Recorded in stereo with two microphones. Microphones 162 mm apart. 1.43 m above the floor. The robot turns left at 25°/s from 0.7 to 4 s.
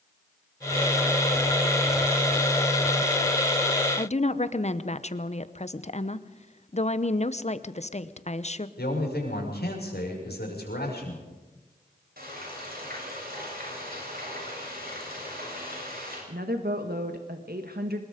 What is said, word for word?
I do not recommend matrimony at present, Emma, though I mean no slight to the state, I assure. The only thing one can't say is that it's rational. Another boatload of eight hundred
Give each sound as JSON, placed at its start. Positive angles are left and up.
{"t": 4.0, "sound": "a woman speaking", "side_deg": 45, "distance_m": 0.9}
{"t": 8.8, "sound": "a man speaking", "side_deg": 85, "distance_m": 6.5}
{"t": 12.2, "sound": "frying", "side_deg": -70, "distance_m": 8.5}
{"t": 16.3, "sound": "a woman speaking", "side_deg": -70, "distance_m": 1.6}